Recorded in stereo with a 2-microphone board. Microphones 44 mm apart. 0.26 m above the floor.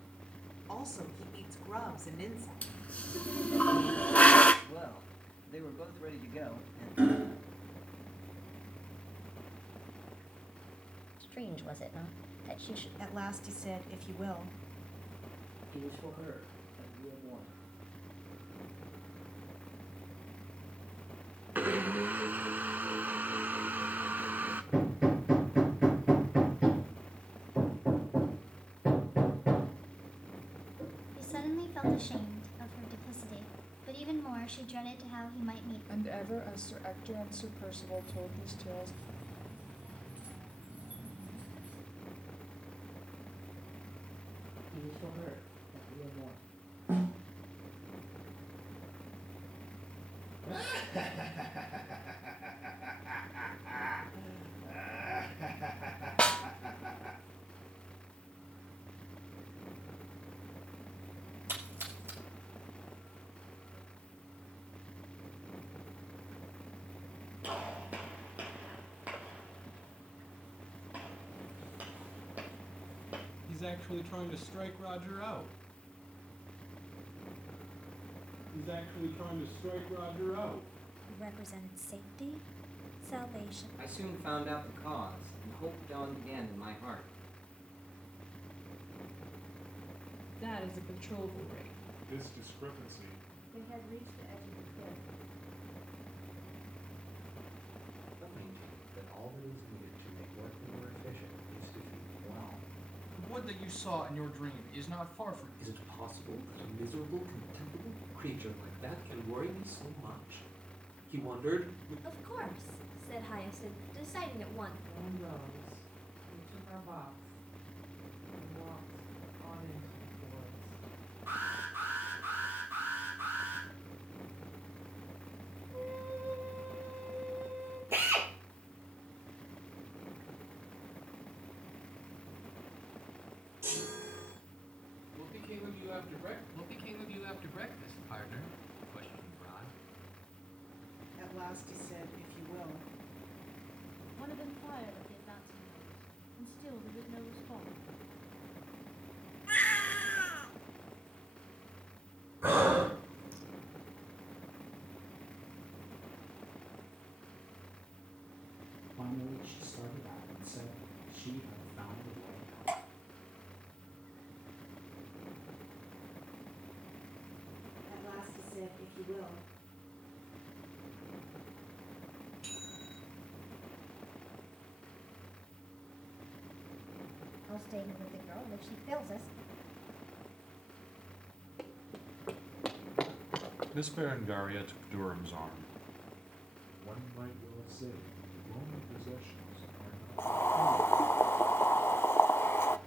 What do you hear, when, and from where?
0.7 s a woman speaking: 10° left (ahead or behind), 1.8 m
2.6 s a toilet flushing: 35° left (ahead or behind), 0.8 m
4.6 s a man speaking: 40° left (ahead or behind), 2.0 m
7.0 s hammering: 40° right (ahead or behind), 3 m
11.2 s a woman speaking: 30° left (ahead or behind), 1.0 m
13.0 s a woman speaking: 20° right (ahead or behind), 1.1 m
15.7 s a man speaking: 70° right (ahead or behind), 7 m
21.6 s a blender: 50° right (ahead or behind), 0.7 m
24.7 s hammering: 15° right (ahead or behind), 4 m
31.2 s a woman speaking: 25° left (ahead or behind), 1.5 m
35.9 s a woman speaking: 25° left (ahead or behind), 1.0 m
37.9 s keys jangling: 35° right (ahead or behind), 4.5 m
44.7 s a man speaking: 55° right (ahead or behind), 4.5 m
46.9 s a snare drum: 65° right (ahead or behind), 4 m
50.5 s laughter: 10° right (ahead or behind), 4 m
56.2 s a snare drum: 25° left (ahead or behind), 0.8 m
61.5 s a splash: 70° right (ahead or behind), 3 m
67.4 s a gunshot: 45° right (ahead or behind), 4 m
73.5 s a man speaking: 5° left (ahead or behind), 2.5 m
78.5 s a man speaking: 55° right (ahead or behind), 7.5 m
81.1 s a woman speaking: 5° right (ahead or behind), 1.0 m
83.8 s a man speaking: 40° right (ahead or behind), 5.5 m
90.4 s a woman speaking: 20° left (ahead or behind), 5 m
92.0 s a man speaking: 75° right (ahead or behind), 5 m
93.5 s a woman speaking: 80° right, 8 m
98.2 s a man speaking: 80° right, 7.5 m
103.2 s a man speaking: 15° left (ahead or behind), 2 m
105.6 s a man speaking: 60° right (ahead or behind), 8 m
112.0 s a woman speaking: 5° left (ahead or behind), 3.5 m
114.9 s a woman speaking: 80° right, 7 m
121.3 s an alarm: 70° right (ahead or behind), 7.5 m
125.7 s a flute: 70° right (ahead or behind), 4 m
127.9 s a drill: 80° right, 4 m
133.6 s a chime: 80° right, 8 m
135.2 s a man speaking: 55° right (ahead or behind), 8.5 m
136.5 s a man speaking: 35° left (ahead or behind), 2.5 m
141.2 s a woman speaking: 40° right (ahead or behind), 4 m
144.2 s a woman speaking: 40° left (ahead or behind), 2.0 m
149.5 s a baby crying: 40° left (ahead or behind), 0.9 m
152.4 s breathing: 60° right (ahead or behind), 2.5 m
159.0 s a man speaking: 50° right (ahead or behind), 4 m
162.7 s dripping: 50° right (ahead or behind), 2.5 m
167.9 s a woman speaking: 50° right (ahead or behind), 7 m
172.4 s a bell: centre (ahead or behind), 3.5 m
177.5 s a woman speaking: 15° right (ahead or behind), 1.6 m
181.6 s running footsteps: 5° right (ahead or behind), 0.8 m; by 183.6 s 25° left (ahead or behind), 1.8 m
183.7 s a man speaking: 30° right (ahead or behind), 1.3 m
186.8 s a man speaking: 55° right (ahead or behind), 3.5 m
190.2 s boiling: 70° left (ahead or behind), 0.5 m